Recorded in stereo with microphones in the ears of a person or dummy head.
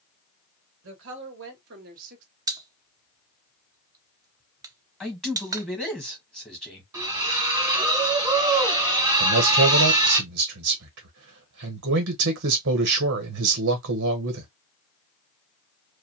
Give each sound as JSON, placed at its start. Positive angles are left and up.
{"t": 0.8, "sound": "a woman speaking", "side_deg": -70, "distance_m": 2.0}
{"t": 2.5, "sound": "a pop", "side_deg": -20, "distance_m": 0.6}
{"t": 5.0, "sound": "a man speaking", "side_deg": 0, "distance_m": 1.2}
{"t": 6.9, "sound": "a splash", "side_deg": -15, "distance_m": 1.3}
{"t": 9.2, "sound": "a man speaking", "side_deg": -75, "distance_m": 0.9}